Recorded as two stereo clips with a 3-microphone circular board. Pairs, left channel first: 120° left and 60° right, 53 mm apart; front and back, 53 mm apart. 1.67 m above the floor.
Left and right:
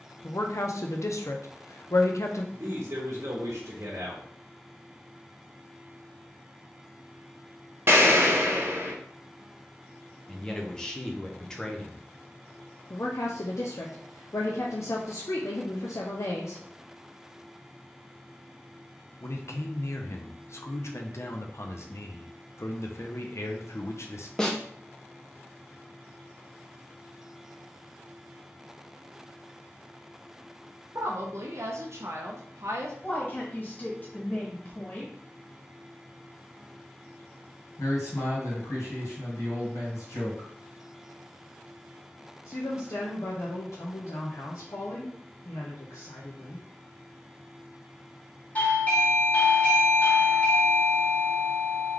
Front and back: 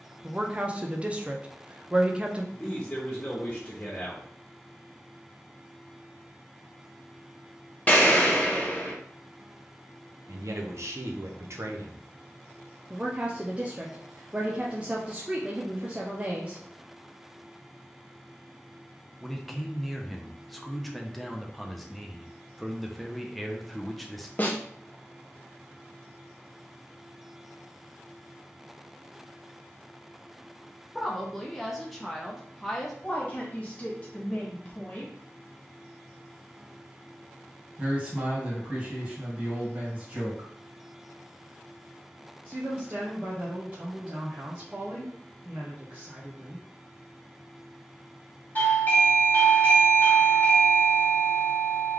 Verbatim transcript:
workhouse to the district, where he kept him. There was no wish to get out. And yet it was she who had betrayed him. The workhouse to the district, where he kept himself discreetly hidden for several days. When it came near him, Scrooge bent down upon his knee, for in the very air through which this Probably, as a child, pious... Why can't you stick to the main point? Mary smiled in appreciation of the old man's joke. See them standing by that old tumble-down house, Polly? He added excitedly.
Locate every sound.
0.2 s a woman speaking: 115° left, 0.6 m
2.5 s a man speaking: 70° right, 1.0 m
7.9 s an explosion: 50° right, 1.2 m
10.3 s a man speaking: 165° right, 0.8 m
12.9 s a woman speaking: 115° left, 0.6 m
19.2 s a man speaking: 90° left, 0.7 m
24.4 s a snare drum: 45° left, 0.7 m
30.9 s a woman speaking: 85° right, 0.6 m
33.0 s a woman speaking: 65° left, 1.5 m
37.8 s a man speaking: 120° left, 2 m
42.5 s a woman speaking: 120° left, 0.9 m
48.5 s a doorbell: 55° left, 1.2 m